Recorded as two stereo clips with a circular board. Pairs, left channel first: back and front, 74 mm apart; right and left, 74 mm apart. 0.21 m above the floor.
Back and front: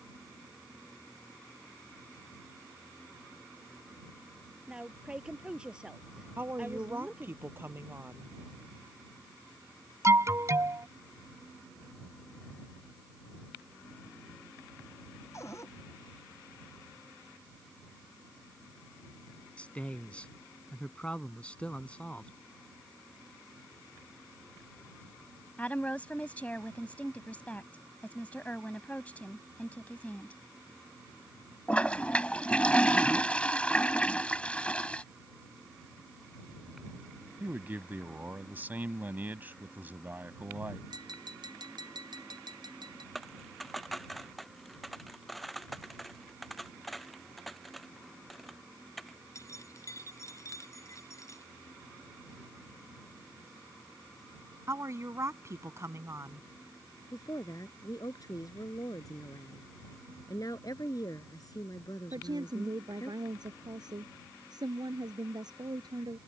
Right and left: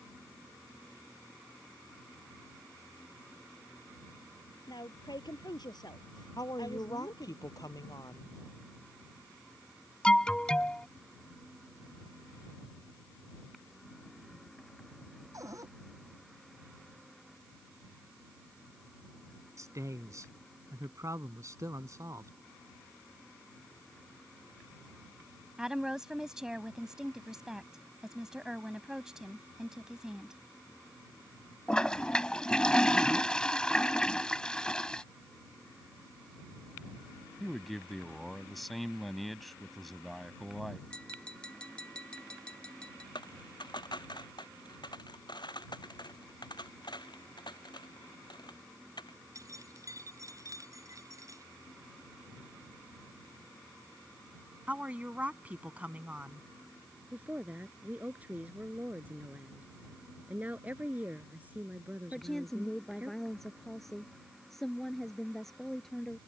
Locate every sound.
4.7 s a woman speaking: 75° right
6.4 s a woman speaking: 60° right
10.0 s an alarm: 15° right
15.3 s a cupboard door: 130° left
19.6 s a man speaking: 110° left
25.6 s a woman speaking: 160° left
31.7 s a toilet flushing: 145° right
37.4 s a man speaking: straight ahead
40.9 s tapping: 15° right
43.1 s a dropped coin: 90° right
49.4 s keys jangling: 135° left
54.7 s a woman speaking: 30° left
57.1 s a woman speaking: 155° left
62.1 s a woman speaking: 5° right